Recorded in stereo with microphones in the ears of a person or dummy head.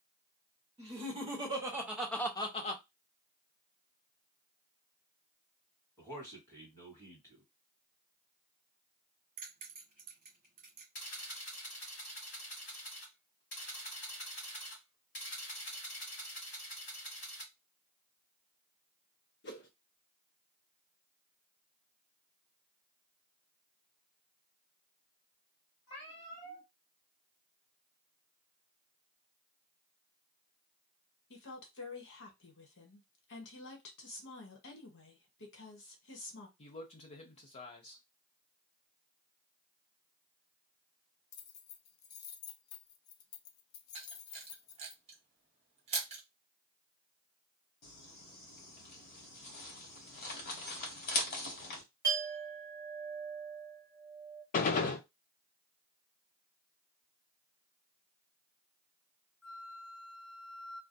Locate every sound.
0.8 s laughter: 30° right (ahead or behind), 1.0 m; by 2.8 s 35° left (ahead or behind), 0.5 m
6.0 s a man speaking: 15° left (ahead or behind), 1.5 m
9.4 s a bell: 35° right (ahead or behind), 1.5 m
10.9 s a camera shutter: 45° left (ahead or behind), 1.4 m
19.4 s a whoosh: 45° left (ahead or behind), 0.7 m
25.9 s a cat meowing: 30° left (ahead or behind), 1.8 m
31.3 s a woman speaking: 70° left (ahead or behind), 1.1 m
36.6 s a man speaking: 30° left (ahead or behind), 0.6 m
41.3 s keys jangling: 80° left, 0.5 m
44.0 s a camera shutter: 25° right (ahead or behind), 0.7 m
47.8 s crumpling: 55° left (ahead or behind), 1.2 m
52.0 s a clink: 15° right (ahead or behind), 1.0 m
54.5 s a gunshot: 45° left (ahead or behind), 0.5 m
59.4 s a flute: 70° left (ahead or behind), 0.8 m